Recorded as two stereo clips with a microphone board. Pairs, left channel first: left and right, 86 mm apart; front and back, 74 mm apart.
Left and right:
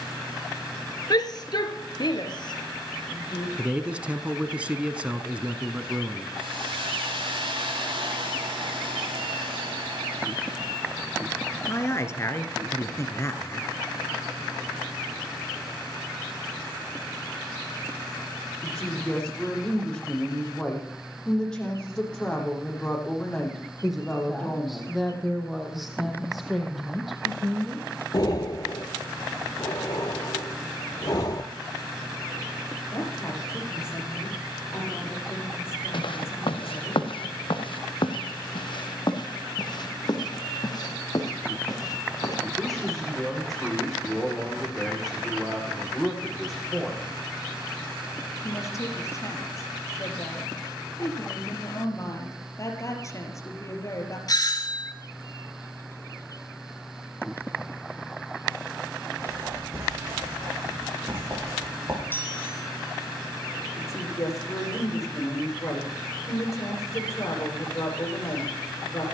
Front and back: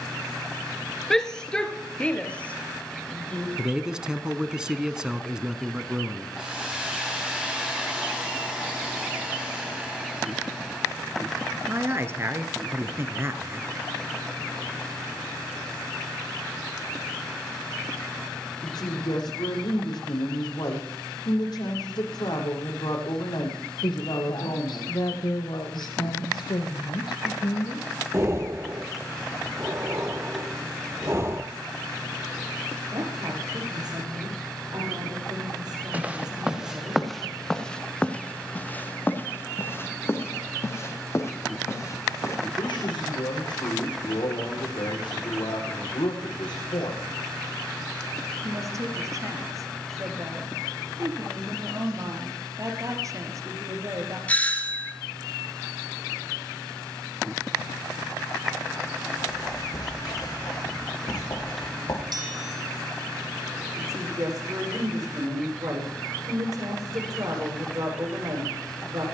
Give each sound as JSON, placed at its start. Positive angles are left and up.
{"t": 1.1, "sound": "a shout", "azimuth_deg": 80, "distance_m": 2.0}
{"t": 3.6, "sound": "a man speaking", "azimuth_deg": -125, "distance_m": 1.0}
{"t": 6.4, "sound": "a hiss", "azimuth_deg": -100, "distance_m": 5.0}
{"t": 11.7, "sound": "a man speaking", "azimuth_deg": 135, "distance_m": 1.7}
{"t": 18.6, "sound": "a woman speaking", "azimuth_deg": 10, "distance_m": 6.5}
{"t": 23.8, "sound": "a woman speaking", "azimuth_deg": 0, "distance_m": 4.0}
{"t": 28.1, "sound": "breathing", "azimuth_deg": 130, "distance_m": 1.6}
{"t": 32.9, "sound": "a woman speaking", "azimuth_deg": 150, "distance_m": 7.5}
{"t": 35.9, "sound": "footsteps", "azimuth_deg": 110, "distance_m": 1.6}
{"t": 42.6, "sound": "a man speaking", "azimuth_deg": 0, "distance_m": 9.0}
{"t": 48.4, "sound": "a woman speaking", "azimuth_deg": 140, "distance_m": 4.0}
{"t": 54.3, "sound": "a doorbell", "azimuth_deg": 65, "distance_m": 2.5}
{"t": 59.2, "sound": "writing", "azimuth_deg": -35, "distance_m": 8.5}
{"t": 62.1, "sound": "a chime", "azimuth_deg": 155, "distance_m": 7.0}
{"t": 63.8, "sound": "a woman speaking", "azimuth_deg": 145, "distance_m": 9.0}